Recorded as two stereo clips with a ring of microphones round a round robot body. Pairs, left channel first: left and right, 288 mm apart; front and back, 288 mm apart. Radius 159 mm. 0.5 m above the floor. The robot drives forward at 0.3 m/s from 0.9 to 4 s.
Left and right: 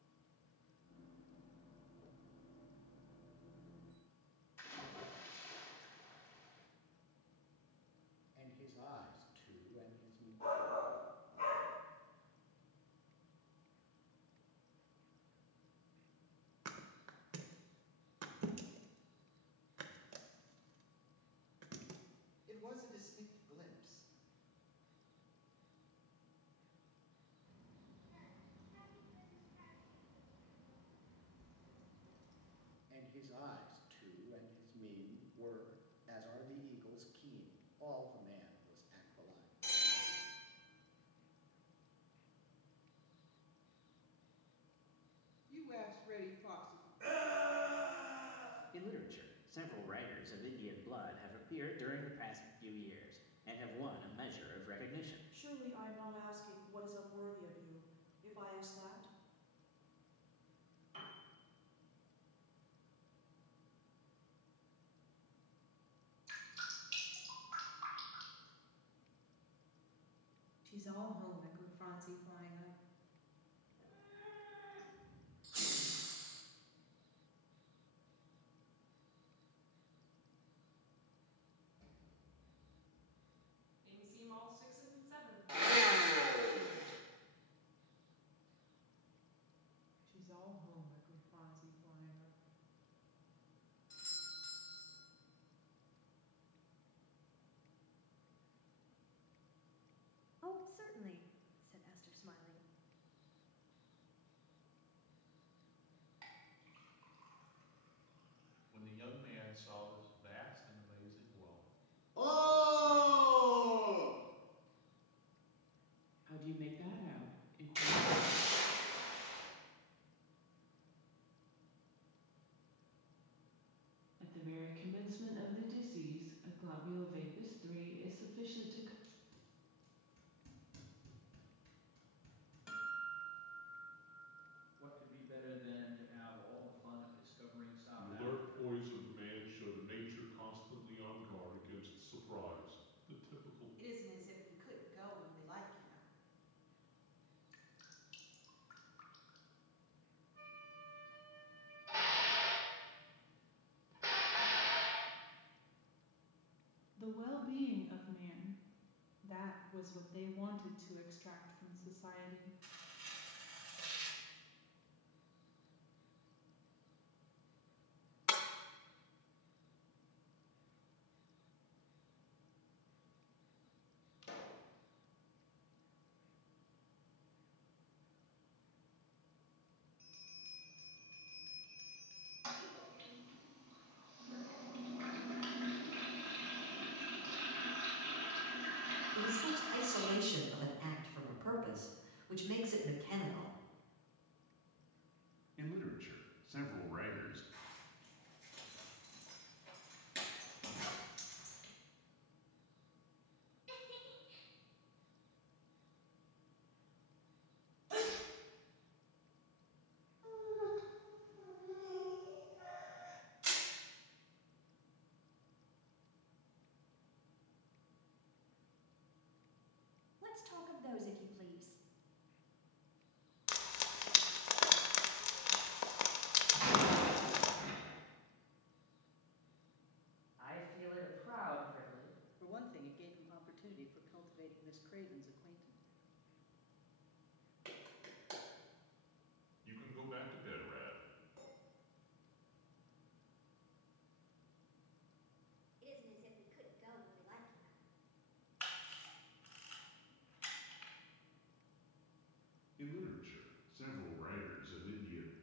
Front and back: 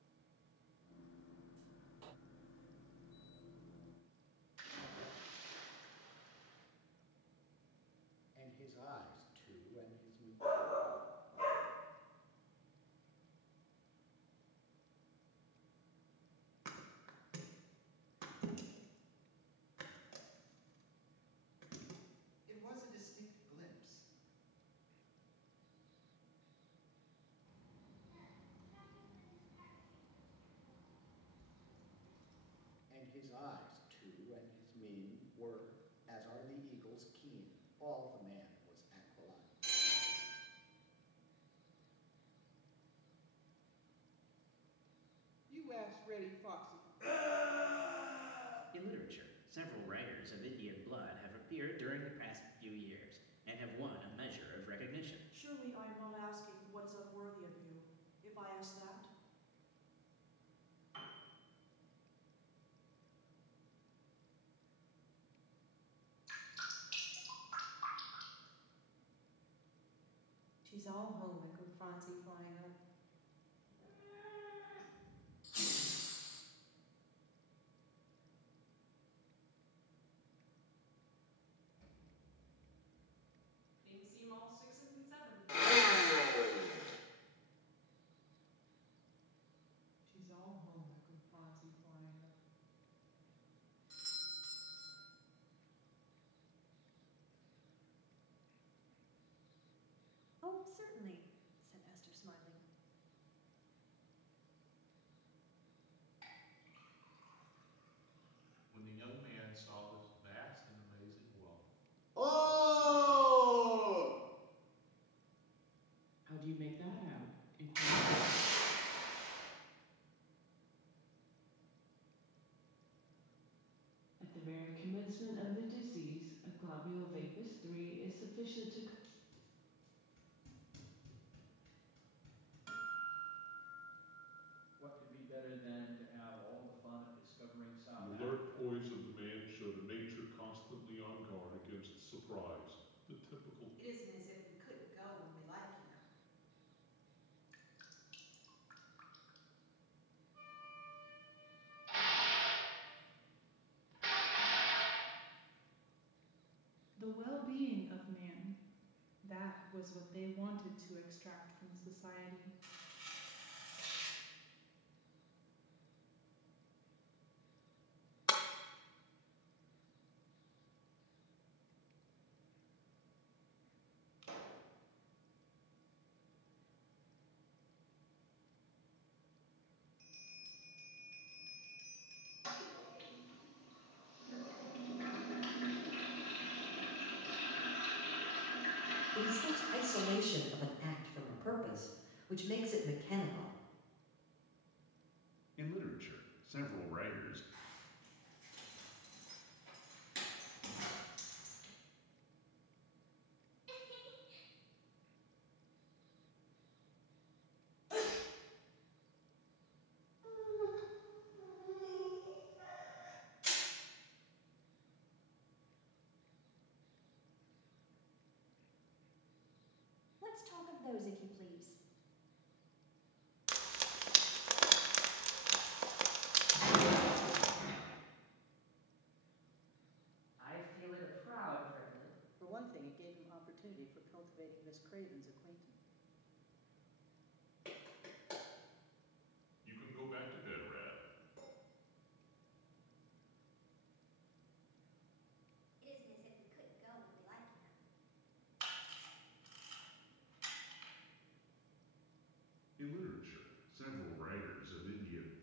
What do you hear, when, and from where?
4.6 s a splash: 170° left, 0.9 m
8.3 s a man speaking: 85° left, 1.1 m
10.4 s a shout: 45° left, 1.3 m
16.6 s a thud: 135° right, 0.6 m
22.5 s a man speaking: 165° right, 1.9 m
27.4 s a child speaking: 145° right, 1.7 m
32.9 s a man speaking: 90° right, 1.0 m
39.6 s a bell: 170° left, 1.5 m
45.5 s a woman speaking: 125° left, 0.9 m
47.0 s a shout: 65° right, 1.7 m
48.7 s a man speaking: 165° left, 0.9 m
55.3 s a woman speaking: 140° right, 1.4 m
60.9 s a piano: 160° right, 2 m
66.3 s dripping: 115° right, 2.5 m
70.7 s a woman speaking: 115° left, 1.2 m
73.6 s a cat meowing: 95° right, 1.9 m
75.4 s laughter: 65° right, 1.1 m
81.8 s an explosion: 170° right, 3 m
83.8 s a woman speaking: 110° right, 3 m
85.5 s a blender: 25° right, 1.0 m
90.1 s a woman speaking: 145° right, 1.1 m
93.9 s a doorbell: 165° left, 1.8 m
100.4 s a woman speaking: 165° left, 0.6 m
106.2 s a clink: 110° right, 3 m
108.7 s a man speaking: 175° left, 2.0 m
112.2 s a shout: 110° left, 1.0 m
116.3 s a woman speaking: 140° left, 1.4 m
117.8 s a splash: 155° right, 1.8 m
124.2 s a woman speaking: 110° right, 1.0 m
129.0 s tape being pulled: 105° right, 3 m
132.7 s a guitar: 175° right, 1.5 m
134.8 s a man speaking: 125° right, 1.1 m
138.0 s a man speaking: 60° right, 1.9 m
143.8 s a woman speaking: 115° right, 3 m
147.5 s dripping: 75° left, 1.2 m
150.3 s a flute: 140° right, 2.5 m
151.9 s dishes clattering: 170° right, 1.0 m
157.0 s a woman speaking: 145° left, 0.8 m
162.6 s tearing paper: 135° right, 1.1 m
168.3 s breaking glass: 75° left, 0.7 m
174.2 s a pop: 150° left, 1.0 m
180.0 s a bell: 170° right, 1.4 m
182.4 s a toilet flushing: 110° right, 1.9 m
189.2 s a man speaking: 100° right, 1.7 m
195.6 s a man speaking: 5° right, 0.9 m
197.5 s a zipper: 145° right, 2.5 m
203.7 s a giggle: 155° right, 3 m
207.9 s a sneeze: 90° right, 1.9 m
210.2 s laughter: 175° right, 3 m
213.4 s crushing: 115° right, 1.9 m
220.2 s a woman speaking: 105° right, 1.2 m
223.5 s frying: 130° left, 0.5 m
226.5 s a door slam: 100° right, 1.8 m
230.4 s a man speaking: 125° right, 3 m
232.4 s a man speaking: 105° left, 0.8 m
237.7 s a clap: 95° right, 1.7 m
239.7 s a man speaking: 130° right, 1.9 m
241.4 s a clink: 120° right, 3 m
245.8 s a woman speaking: 155° right, 1.6 m
248.6 s a camera shutter: 175° left, 1.9 m
252.8 s a man speaking: 155° left, 1.7 m